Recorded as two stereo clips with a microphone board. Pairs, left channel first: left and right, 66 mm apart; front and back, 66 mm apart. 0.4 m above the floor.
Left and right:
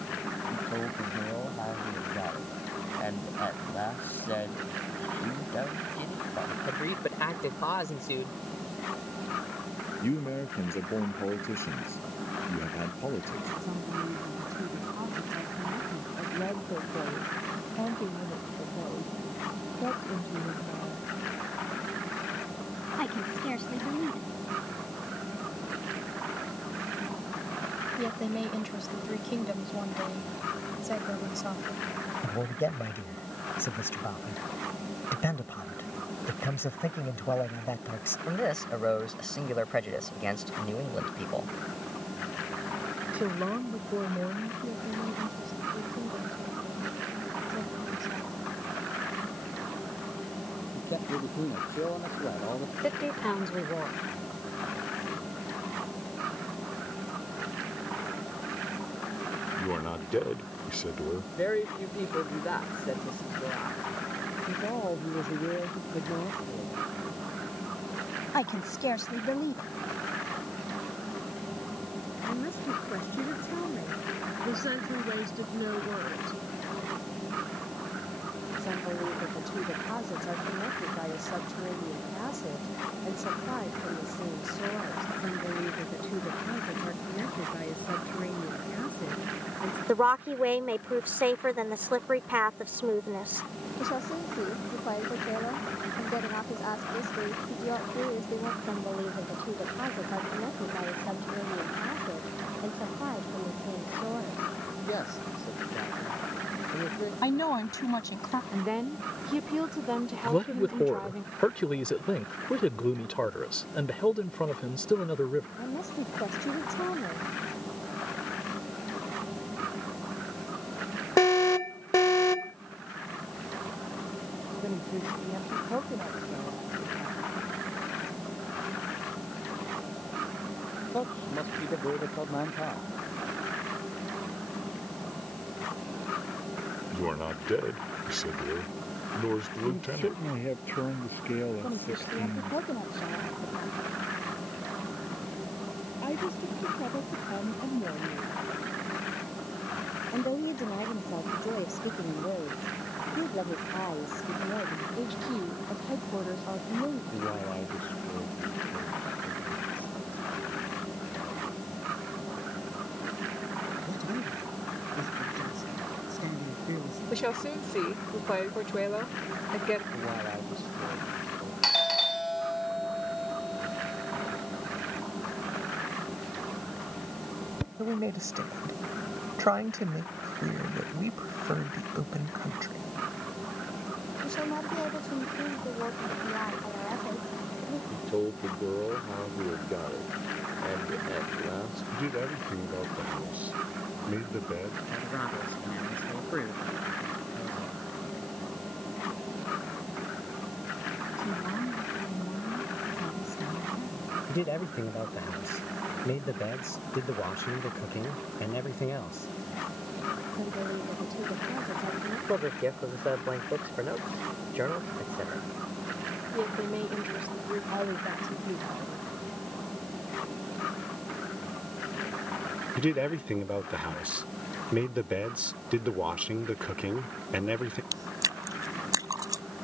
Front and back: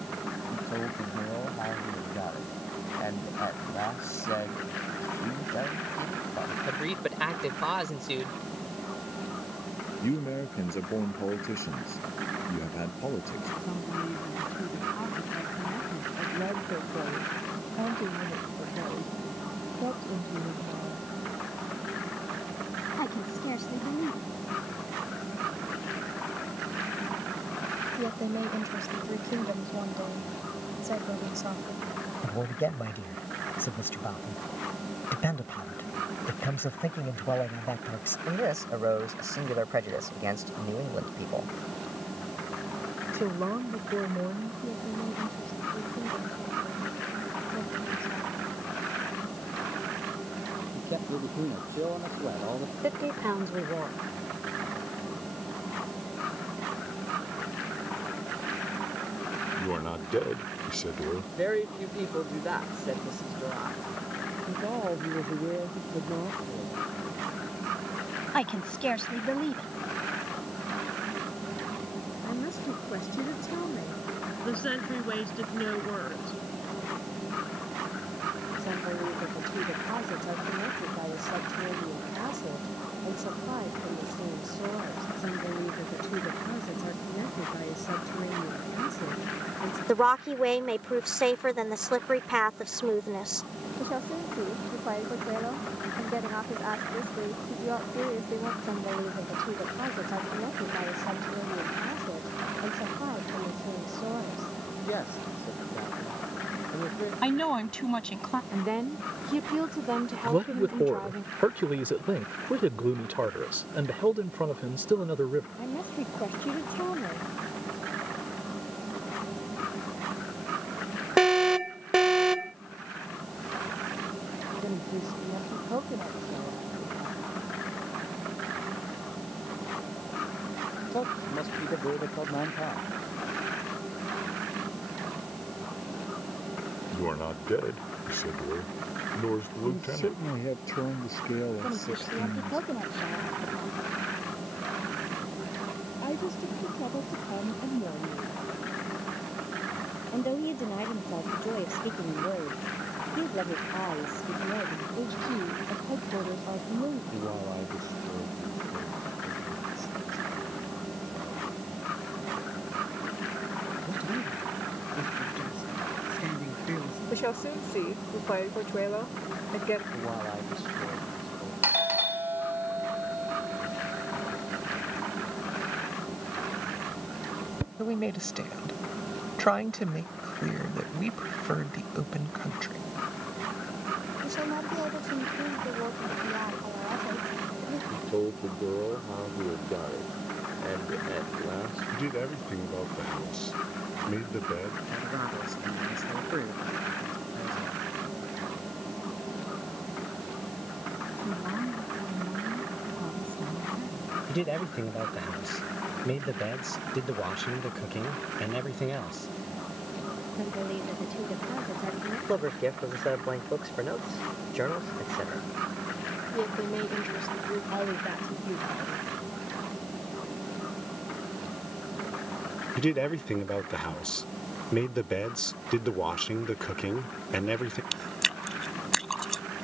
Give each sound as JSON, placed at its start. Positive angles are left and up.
{"t": 0.5, "sound": "a man speaking", "azimuth_deg": 35}
{"t": 6.7, "sound": "a man speaking", "azimuth_deg": 100}
{"t": 10.0, "sound": "a man speaking", "azimuth_deg": 40}
{"t": 13.6, "sound": "a woman speaking", "azimuth_deg": -65}
{"t": 16.2, "sound": "a woman speaking", "azimuth_deg": 150}
{"t": 23.0, "sound": "a woman speaking", "azimuth_deg": 15}
{"t": 28.0, "sound": "a woman speaking", "azimuth_deg": 180}
{"t": 32.2, "sound": "a man speaking", "azimuth_deg": 45}
{"t": 38.3, "sound": "a man speaking", "azimuth_deg": 170}
{"t": 43.1, "sound": "a woman speaking", "azimuth_deg": -145}
{"t": 44.6, "sound": "a woman speaking", "azimuth_deg": -70}
{"t": 50.7, "sound": "a man speaking", "azimuth_deg": 135}
{"t": 52.8, "sound": "a woman speaking", "azimuth_deg": 160}
{"t": 59.6, "sound": "a man speaking", "azimuth_deg": 55}
{"t": 61.4, "sound": "a woman speaking", "azimuth_deg": 120}
{"t": 64.5, "sound": "a woman speaking", "azimuth_deg": 120}
{"t": 68.3, "sound": "a woman speaking", "azimuth_deg": 75}
{"t": 72.2, "sound": "a woman speaking", "azimuth_deg": 35}
{"t": 74.4, "sound": "a woman speaking", "azimuth_deg": -70}
{"t": 78.6, "sound": "a woman speaking", "azimuth_deg": -175}
{"t": 85.2, "sound": "a woman speaking", "azimuth_deg": 25}
{"t": 89.9, "sound": "a woman speaking", "azimuth_deg": -110}
{"t": 93.8, "sound": "a woman speaking", "azimuth_deg": 120}
{"t": 98.6, "sound": "a woman speaking", "azimuth_deg": -155}
{"t": 104.8, "sound": "a man speaking", "azimuth_deg": 55}
{"t": 107.2, "sound": "a woman speaking", "azimuth_deg": 75}
{"t": 108.5, "sound": "a woman speaking", "azimuth_deg": -135}
{"t": 110.2, "sound": "a man speaking", "azimuth_deg": 150}
{"t": 115.6, "sound": "a woman speaking", "azimuth_deg": 60}
{"t": 121.2, "sound": "an alarm", "azimuth_deg": 100}
{"t": 124.6, "sound": "a woman speaking", "azimuth_deg": -160}
{"t": 130.9, "sound": "a man speaking", "azimuth_deg": 25}
{"t": 136.9, "sound": "a man speaking", "azimuth_deg": -10}
{"t": 139.7, "sound": "a man speaking", "azimuth_deg": 30}
{"t": 141.6, "sound": "a woman speaking", "azimuth_deg": 85}
{"t": 146.0, "sound": "a woman speaking", "azimuth_deg": 35}
{"t": 150.1, "sound": "a woman speaking", "azimuth_deg": 50}
{"t": 155.0, "sound": "a woman speaking", "azimuth_deg": 180}
{"t": 157.1, "sound": "a man speaking", "azimuth_deg": 155}
{"t": 163.9, "sound": "a man speaking", "azimuth_deg": -110}
{"t": 167.1, "sound": "a woman speaking", "azimuth_deg": 15}
{"t": 169.9, "sound": "a man speaking", "azimuth_deg": -100}
{"t": 171.6, "sound": "a doorbell", "azimuth_deg": -175}
{"t": 177.8, "sound": "a woman speaking", "azimuth_deg": -80}
{"t": 184.2, "sound": "a woman speaking", "azimuth_deg": 165}
{"t": 187.9, "sound": "a man speaking", "azimuth_deg": -165}
{"t": 191.9, "sound": "a man speaking", "azimuth_deg": -65}
{"t": 194.9, "sound": "a man speaking", "azimuth_deg": 155}
{"t": 201.2, "sound": "a woman speaking", "azimuth_deg": 125}
{"t": 204.3, "sound": "a man speaking", "azimuth_deg": 85}
{"t": 210.3, "sound": "a woman speaking", "azimuth_deg": -105}
{"t": 212.3, "sound": "a man speaking", "azimuth_deg": -105}
{"t": 216.3, "sound": "a woman speaking", "azimuth_deg": -55}
{"t": 217.7, "sound": "a woman speaking", "azimuth_deg": -125}
{"t": 222.8, "sound": "a man speaking", "azimuth_deg": -60}
{"t": 227.9, "sound": "chewing", "azimuth_deg": -85}